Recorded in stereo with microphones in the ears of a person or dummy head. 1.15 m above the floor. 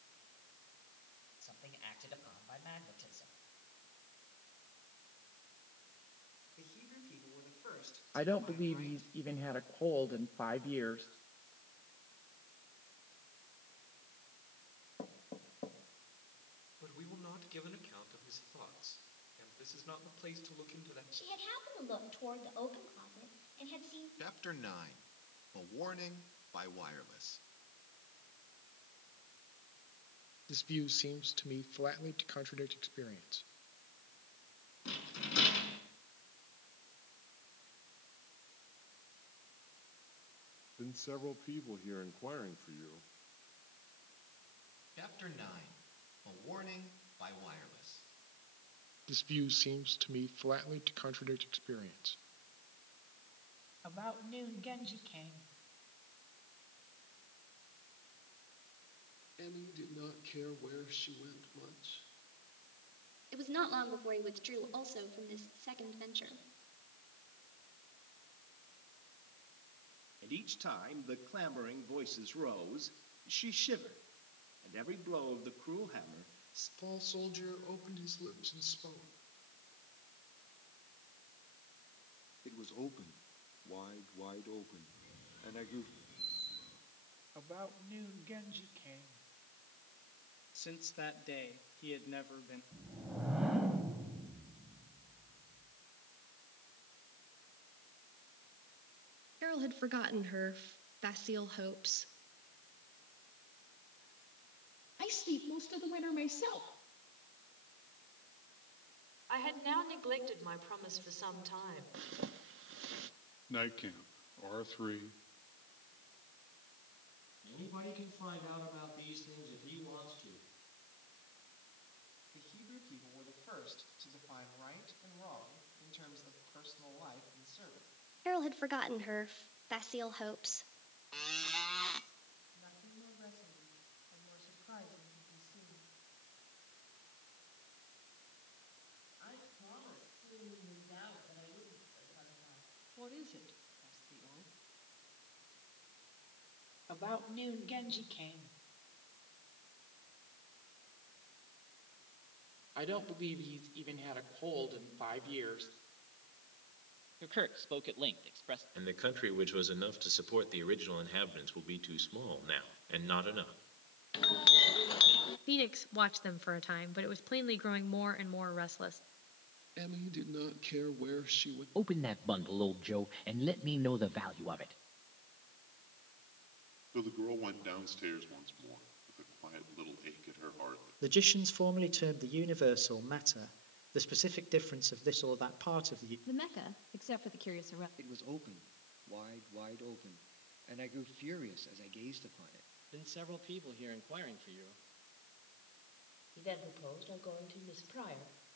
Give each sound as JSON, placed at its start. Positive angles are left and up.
{"t": 1.4, "sound": "a man speaking", "side_deg": 55, "distance_m": 4.5}
{"t": 6.6, "sound": "a man speaking", "side_deg": 50, "distance_m": 4.5}
{"t": 8.1, "sound": "a woman speaking", "side_deg": 10, "distance_m": 0.9}
{"t": 15.0, "sound": "knocking", "side_deg": 35, "distance_m": 1.8}
{"t": 16.8, "sound": "a man speaking", "side_deg": 85, "distance_m": 4.5}
{"t": 21.1, "sound": "a woman speaking", "side_deg": 45, "distance_m": 6.0}
{"t": 24.2, "sound": "a man speaking", "side_deg": 85, "distance_m": 1.7}
{"t": 30.5, "sound": "a man speaking", "side_deg": 50, "distance_m": 1.0}
{"t": 34.9, "sound": "a rattle", "side_deg": 70, "distance_m": 6.5}
{"t": 40.8, "sound": "a man speaking", "side_deg": 15, "distance_m": 0.7}
{"t": 45.0, "sound": "a man speaking", "side_deg": 65, "distance_m": 7.5}
{"t": 49.1, "sound": "a man speaking", "side_deg": -75, "distance_m": 0.7}
{"t": 53.8, "sound": "a woman speaking", "side_deg": 0, "distance_m": 6.0}
{"t": 59.4, "sound": "a woman speaking", "side_deg": 60, "distance_m": 3.5}
{"t": 63.3, "sound": "a woman speaking", "side_deg": -55, "distance_m": 3.0}
{"t": 70.2, "sound": "a man speaking", "side_deg": -75, "distance_m": 1.4}
{"t": 76.8, "sound": "a man speaking", "side_deg": 80, "distance_m": 4.0}
{"t": 82.5, "sound": "a man speaking", "side_deg": 35, "distance_m": 1.2}
{"t": 84.9, "sound": "a squeak", "side_deg": 55, "distance_m": 5.0}
{"t": 87.3, "sound": "a woman speaking", "side_deg": -15, "distance_m": 2.5}
{"t": 90.5, "sound": "a man speaking", "side_deg": 60, "distance_m": 1.6}
{"t": 92.7, "sound": "a whoosh", "side_deg": -5, "distance_m": 2.0}
{"t": 99.4, "sound": "a woman speaking", "side_deg": -55, "distance_m": 1.4}
{"t": 105.0, "sound": "a woman speaking", "side_deg": 60, "distance_m": 2.0}
{"t": 109.3, "sound": "a woman speaking", "side_deg": -70, "distance_m": 4.0}
{"t": 111.9, "sound": "a zipper", "side_deg": -65, "distance_m": 1.0}
{"t": 113.5, "sound": "a man speaking", "side_deg": 20, "distance_m": 1.5}
{"t": 117.4, "sound": "a man speaking", "side_deg": 90, "distance_m": 8.5}
{"t": 122.3, "sound": "a man speaking", "side_deg": 25, "distance_m": 6.5}
{"t": 128.2, "sound": "a woman speaking", "side_deg": -5, "distance_m": 1.0}
{"t": 131.1, "sound": "a squeak", "side_deg": 0, "distance_m": 0.7}
{"t": 132.6, "sound": "a woman speaking", "side_deg": 80, "distance_m": 7.5}
{"t": 139.2, "sound": "a woman speaking", "side_deg": 60, "distance_m": 7.5}
{"t": 143.0, "sound": "a woman speaking", "side_deg": 0, "distance_m": 6.0}
{"t": 146.9, "sound": "a woman speaking", "side_deg": 35, "distance_m": 3.0}
{"t": 152.8, "sound": "a woman speaking", "side_deg": -30, "distance_m": 3.5}
{"t": 157.2, "sound": "a man speaking", "side_deg": -35, "distance_m": 0.7}
{"t": 158.8, "sound": "a man speaking", "side_deg": -70, "distance_m": 1.5}
{"t": 164.1, "sound": "a clink", "side_deg": 25, "distance_m": 0.6}
{"t": 165.5, "sound": "a woman speaking", "side_deg": 50, "distance_m": 0.7}
{"t": 169.8, "sound": "a woman speaking", "side_deg": -55, "distance_m": 1.4}
{"t": 171.8, "sound": "a man speaking", "side_deg": -5, "distance_m": 0.6}
{"t": 176.9, "sound": "a man speaking", "side_deg": -50, "distance_m": 3.0}
{"t": 181.0, "sound": "a man speaking", "side_deg": -65, "distance_m": 1.0}
{"t": 186.3, "sound": "a woman speaking", "side_deg": 75, "distance_m": 0.8}
{"t": 188.0, "sound": "a man speaking", "side_deg": -40, "distance_m": 1.4}
{"t": 192.9, "sound": "a man speaking", "side_deg": -35, "distance_m": 1.5}
{"t": 196.4, "sound": "a woman speaking", "side_deg": 40, "distance_m": 5.0}